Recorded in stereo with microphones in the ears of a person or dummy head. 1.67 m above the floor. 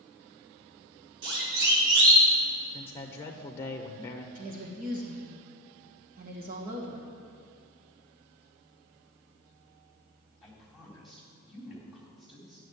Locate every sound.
1.2 s a siren: 65° right (ahead or behind), 4 m; by 2.3 s 55° right (ahead or behind), 2.5 m
2.7 s a man speaking: 15° left (ahead or behind), 1.2 m
4.3 s a woman speaking: 45° right (ahead or behind), 1.9 m
10.4 s a woman speaking: centre (ahead or behind), 4 m